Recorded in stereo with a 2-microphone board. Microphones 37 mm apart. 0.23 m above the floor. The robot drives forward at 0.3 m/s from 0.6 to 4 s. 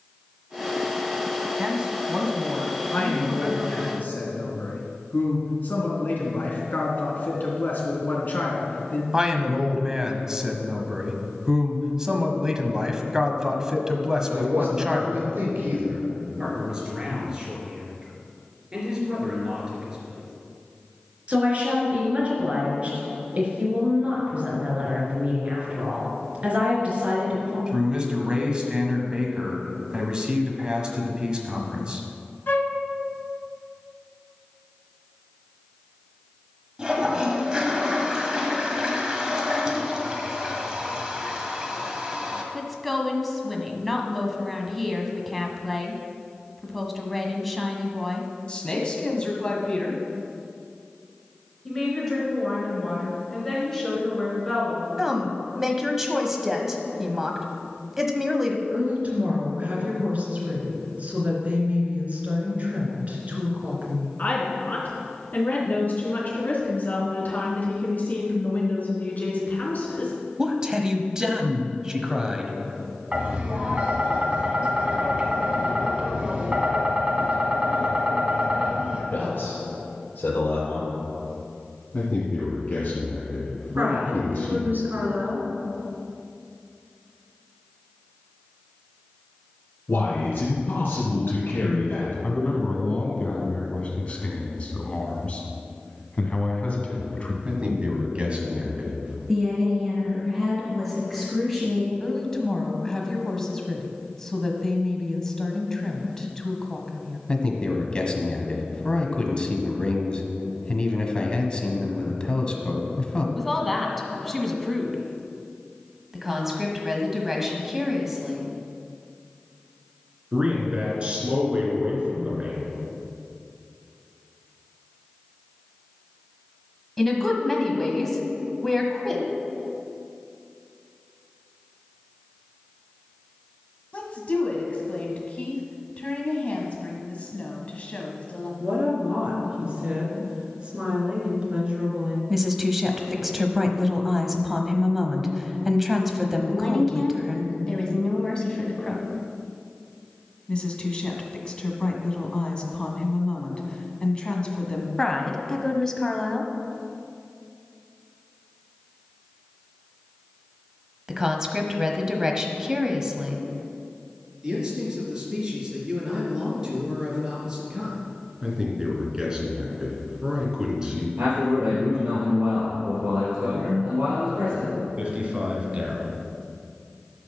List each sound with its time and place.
1.6 s a man speaking: 30° right (ahead or behind), 1.4 m; by 3.9 s 20° right (ahead or behind), 1.9 m
2.9 s a man speaking: 50° left (ahead or behind), 3 m; by 9.0 s 55° left (ahead or behind), 3 m
9.1 s a man speaking: 15° right (ahead or behind), 1.1 m
14.2 s a man speaking: 70° right (ahead or behind), 4 m
16.4 s a man speaking: 20° right (ahead or behind), 4 m
21.3 s a woman speaking: 40° right (ahead or behind), 4 m
27.7 s a man speaking: 25° right (ahead or behind), 1.6 m
32.5 s a flute: 65° left (ahead or behind), 1.1 m
36.8 s a toilet flushing: 25° right (ahead or behind), 1.6 m
42.5 s a woman speaking: centre (ahead or behind), 1.5 m
48.5 s a man speaking: 30° left (ahead or behind), 1.8 m
51.6 s a woman speaking: 10° left (ahead or behind), 3 m
55.0 s a woman speaking: 10° right (ahead or behind), 1.0 m
58.7 s a woman speaking: 40° right (ahead or behind), 3 m
64.2 s a woman speaking: 50° left (ahead or behind), 3 m
70.4 s a man speaking: 20° right (ahead or behind), 1.1 m
73.1 s tapping: 30° right (ahead or behind), 2 m
79.1 s a man speaking: 70° left (ahead or behind), 3.5 m
81.9 s a man speaking: 55° left (ahead or behind), 2 m
83.8 s a woman speaking: 65° right (ahead or behind), 3.5 m
89.9 s a man speaking: 70° left (ahead or behind), 3 m
92.2 s a man speaking: 35° left (ahead or behind), 2.0 m
97.5 s a man speaking: 35° right (ahead or behind), 2 m
99.3 s a woman speaking: 5° right (ahead or behind), 3 m
102.0 s a woman speaking: 15° left (ahead or behind), 1.4 m
107.3 s a man speaking: 25° left (ahead or behind), 1.4 m
113.3 s a woman speaking: 5° left (ahead or behind), 1.4 m
116.1 s a woman speaking: 10° right (ahead or behind), 1.7 m
120.3 s a man speaking: 30° right (ahead or behind), 3 m
127.0 s a woman speaking: 5° left (ahead or behind), 1.6 m
133.9 s a woman speaking: 40° left (ahead or behind), 1.4 m
138.6 s a woman speaking: 30° right (ahead or behind), 3 m
142.3 s a woman speaking: 5° right (ahead or behind), 1.0 m
146.4 s a woman speaking: 25° left (ahead or behind), 1.8 m
150.5 s a woman speaking: 30° left (ahead or behind), 1.5 m
155.0 s a woman speaking: 15° left (ahead or behind), 1.1 m
161.1 s a woman speaking: 20° right (ahead or behind), 1.0 m
164.4 s a man speaking: 20° right (ahead or behind), 3.5 m
168.4 s a man speaking: 20° right (ahead or behind), 2.5 m
171.2 s a man speaking: 75° right (ahead or behind), 4 m
175.0 s a man speaking: 35° right (ahead or behind), 2 m